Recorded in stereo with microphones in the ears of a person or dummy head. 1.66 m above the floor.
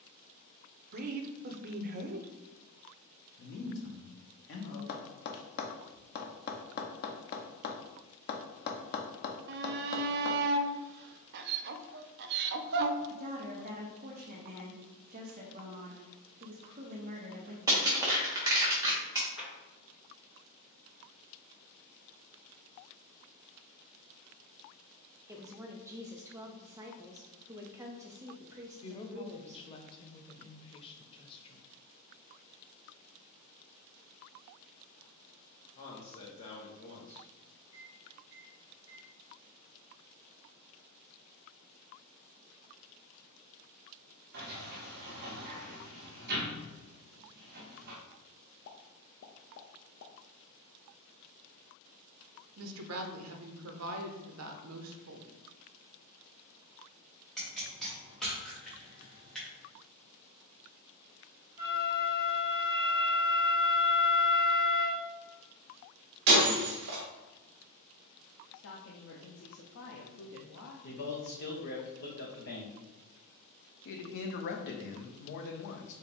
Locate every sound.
0.9 s a woman speaking: 45° right (ahead or behind), 0.6 m
3.4 s a man speaking: 70° left (ahead or behind), 1.2 m
4.9 s tapping: 55° left (ahead or behind), 0.7 m
9.5 s a shout: 55° right (ahead or behind), 0.6 m
13.1 s a woman speaking: 45° right (ahead or behind), 0.8 m
17.7 s crushing: 15° right (ahead or behind), 1.3 m
19.4 s a clap: 70° left (ahead or behind), 2 m
25.3 s a woman speaking: 15° right (ahead or behind), 0.6 m
28.8 s a woman speaking: 30° left (ahead or behind), 0.8 m
35.8 s a man speaking: 40° left (ahead or behind), 1.2 m
37.7 s a microwave: 40° left (ahead or behind), 1.9 m
44.3 s a sliding door: 55° right (ahead or behind), 1.1 m
48.7 s a pop: 65° left (ahead or behind), 0.6 m
52.6 s a woman speaking: 85° right, 0.7 m
57.4 s a pop: 5° left (ahead or behind), 1.5 m
61.6 s a flute: 45° left (ahead or behind), 1.6 m
66.3 s breaking glass: 55° right (ahead or behind), 1.4 m
68.5 s a woman speaking: 80° left, 0.8 m
70.8 s a man speaking: 60° left (ahead or behind), 1.1 m
73.8 s a man speaking: 65° left (ahead or behind), 0.8 m